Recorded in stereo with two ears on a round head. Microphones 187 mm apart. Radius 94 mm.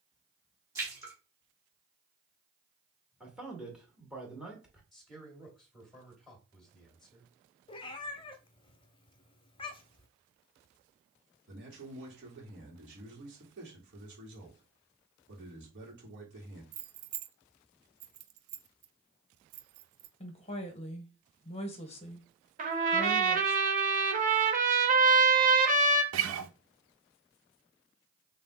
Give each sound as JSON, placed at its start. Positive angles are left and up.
{"t": 0.8, "sound": "a splash", "side_deg": -15, "distance_m": 2.0}
{"t": 3.2, "sound": "a man speaking", "side_deg": -5, "distance_m": 1.8}
{"t": 4.9, "sound": "a man speaking", "side_deg": 0, "distance_m": 1.8}
{"t": 7.7, "sound": "a cat meowing", "side_deg": 25, "distance_m": 0.6}
{"t": 11.5, "sound": "a man speaking", "side_deg": -55, "distance_m": 2.5}
{"t": 16.7, "sound": "keys jangling", "side_deg": -80, "distance_m": 0.5}
{"t": 20.2, "sound": "a woman speaking", "side_deg": 30, "distance_m": 0.9}
{"t": 22.6, "sound": "a trumpet", "side_deg": -40, "distance_m": 1.0}
{"t": 26.1, "sound": "a guitar", "side_deg": -70, "distance_m": 0.7}